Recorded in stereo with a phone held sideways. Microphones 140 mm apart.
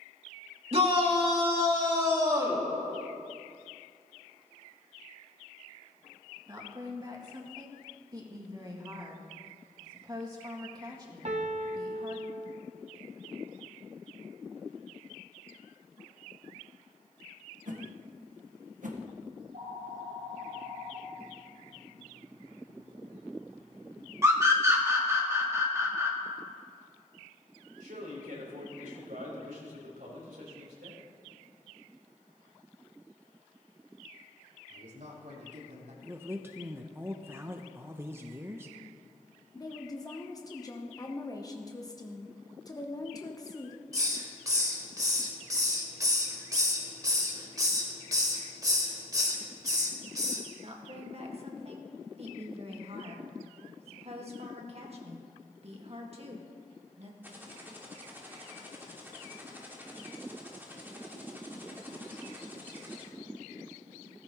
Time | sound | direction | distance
0.7 | a shout | 50° right (ahead or behind) | 2.5 m
6.5 | a woman speaking | 30° right (ahead or behind) | 2.5 m
11.2 | a piano | 50° right (ahead or behind) | 0.9 m
17.7 | a whoosh | 65° right (ahead or behind) | 1.3 m
19.4 | a phone ringing | 85° right | 5 m
24.2 | a scream | 20° right (ahead or behind) | 2.5 m
27.8 | a man speaking | 85° right | 4 m
34.7 | a man speaking | 75° right (ahead or behind) | 4 m
36.0 | a man speaking | 20° right (ahead or behind) | 0.7 m
39.5 | a woman speaking | 25° left (ahead or behind) | 0.9 m
43.9 | a hiss | 25° right (ahead or behind) | 1.8 m
50.6 | a woman speaking | 50° right (ahead or behind) | 1.8 m
57.2 | typing on a keyboard | 15° right (ahead or behind) | 2.5 m